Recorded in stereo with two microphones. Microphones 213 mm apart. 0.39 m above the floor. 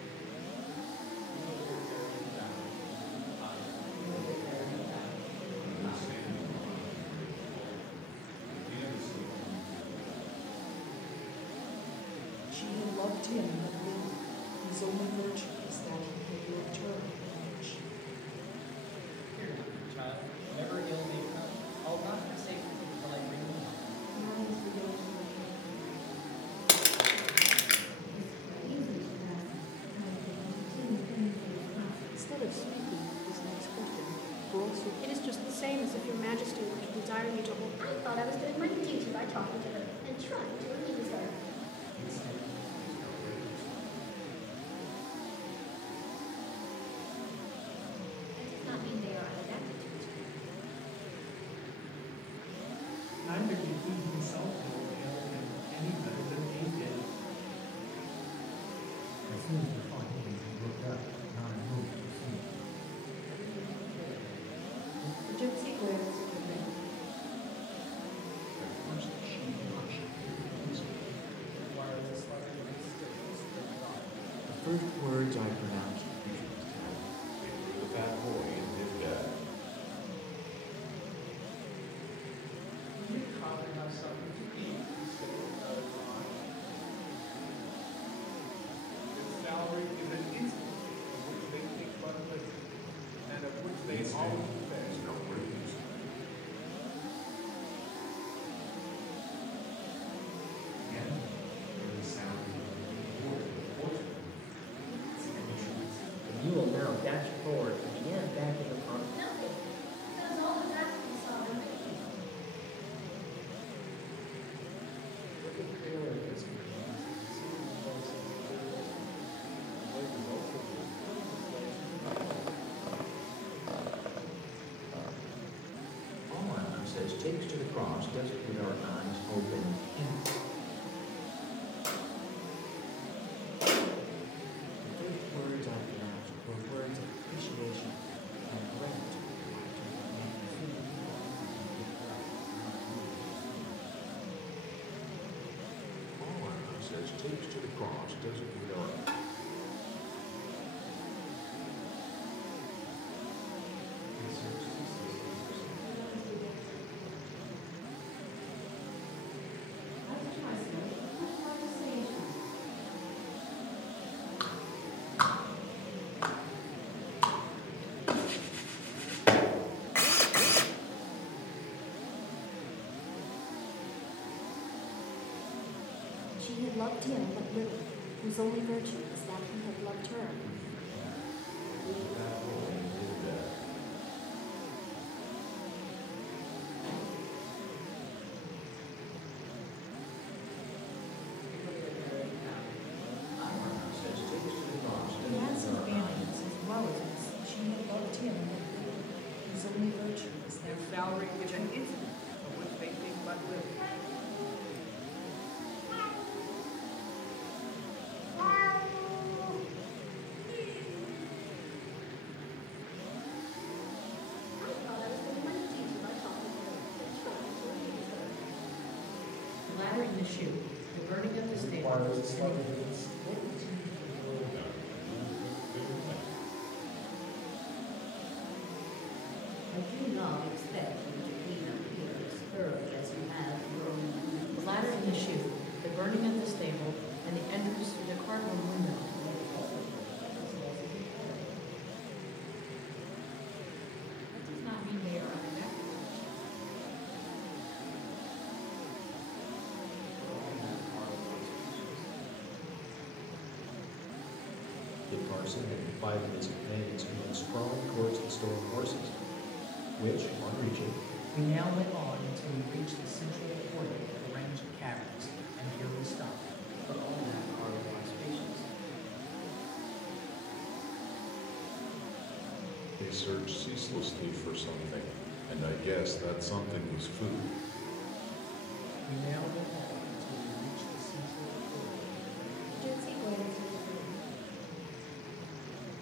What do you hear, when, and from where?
1.3 s a man speaking: 30° left (ahead or behind), 2.5 m
4.0 s a man speaking: 25° right (ahead or behind), 2.5 m
5.6 s a man speaking: 20° right (ahead or behind), 4 m
12.5 s a woman speaking: 35° left (ahead or behind), 1.0 m
19.4 s a man speaking: 20° right (ahead or behind), 1.9 m
24.1 s a woman speaking: 55° left (ahead or behind), 3 m
26.7 s crushing: 60° left (ahead or behind), 0.6 m
28.0 s a woman speaking: 55° left (ahead or behind), 2.5 m
32.1 s a woman speaking: 15° left (ahead or behind), 0.8 m
35.0 s a woman speaking: centre (ahead or behind), 0.8 m
37.8 s a woman speaking: 5° right (ahead or behind), 2.5 m
42.0 s a man speaking: 55° left (ahead or behind), 3 m
48.4 s a woman speaking: 35° right (ahead or behind), 1.5 m
53.2 s a woman speaking: 10° right (ahead or behind), 3 m
59.3 s a man speaking: 10° left (ahead or behind), 1.4 m
63.3 s a man speaking: 20° right (ahead or behind), 0.9 m
65.3 s a woman speaking: 35° right (ahead or behind), 1.2 m
68.6 s a man speaking: 25° right (ahead or behind), 1.8 m
71.5 s a man speaking: 35° left (ahead or behind), 1.5 m
74.5 s a man speaking: 20° right (ahead or behind), 0.8 m
76.2 s a man speaking: 40° right (ahead or behind), 1.4 m
83.0 s a woman speaking: 25° left (ahead or behind), 2.5 m
89.2 s a man speaking: 30° right (ahead or behind), 1.1 m
93.9 s a man speaking: 10° right (ahead or behind), 1.9 m
100.8 s a man speaking: 5° left (ahead or behind), 3.5 m
104.9 s a woman speaking: 65° left (ahead or behind), 3.5 m
106.3 s a man speaking: 10° right (ahead or behind), 1.1 m
109.1 s a woman speaking: 50° left (ahead or behind), 1.9 m
115.4 s a man speaking: 15° left (ahead or behind), 1.4 m
119.8 s a man speaking: 5° left (ahead or behind), 1.1 m
122.0 s a squeak: 20° right (ahead or behind), 0.6 m
126.3 s a man speaking: 15° right (ahead or behind), 1.3 m
130.2 s a drawer: 15° right (ahead or behind), 4 m
134.8 s a man speaking: 20° left (ahead or behind), 1.1 m
140.4 s a man speaking: 10° left (ahead or behind), 2.5 m
146.2 s a man speaking: 20° left (ahead or behind), 0.8 m
149.1 s tapping: 60° right (ahead or behind), 0.8 m
154.2 s a man speaking: 70° left (ahead or behind), 2.5 m
155.8 s a woman speaking: 40° left (ahead or behind), 1.2 m
160.1 s a woman speaking: 15° right (ahead or behind), 3 m
164.4 s a clap: 10° left (ahead or behind), 1.2 m
169.9 s a drill: 10° left (ahead or behind), 0.5 m
176.4 s a woman speaking: 5° left (ahead or behind), 0.9 m
180.4 s a man speaking: 40° left (ahead or behind), 2 m
186.8 s dishes clattering: 5° left (ahead or behind), 2 m
191.5 s a man speaking: 5° left (ahead or behind), 3 m
193.4 s a man speaking: 55° left (ahead or behind), 3 m
195.2 s a woman speaking: 10° left (ahead or behind), 1.2 m
197.4 s a woman speaking: 40° right (ahead or behind), 1.3 m
200.7 s a man speaking: 5° left (ahead or behind), 0.9 m
203.8 s a cat meowing: 70° left (ahead or behind), 0.8 m
210.5 s singing: 40° right (ahead or behind), 1.6 m
214.6 s a woman speaking: 20° left (ahead or behind), 1.1 m
219.7 s a woman speaking: 55° left (ahead or behind), 1.9 m
221.5 s a man speaking: 45° right (ahead or behind), 1.6 m
223.2 s a man speaking: 40° right (ahead or behind), 1.4 m
229.7 s a woman speaking: 30° right (ahead or behind), 2.5 m
234.6 s a woman speaking: 20° right (ahead or behind), 1.6 m
239.1 s a man speaking: 20° right (ahead or behind), 4 m
244.3 s a woman speaking: 45° right (ahead or behind), 1.6 m
250.2 s a man speaking: 20° right (ahead or behind), 2.5 m
255.1 s a man speaking: 25° left (ahead or behind), 1.0 m
261.3 s a man speaking: 5° right (ahead or behind), 1.6 m
266.9 s a man speaking: 35° right (ahead or behind), 1.6 m
273.0 s a man speaking: 25° left (ahead or behind), 0.9 m
279.1 s a man speaking: 50° left (ahead or behind), 1.6 m
282.7 s a woman speaking: 40° left (ahead or behind), 1.4 m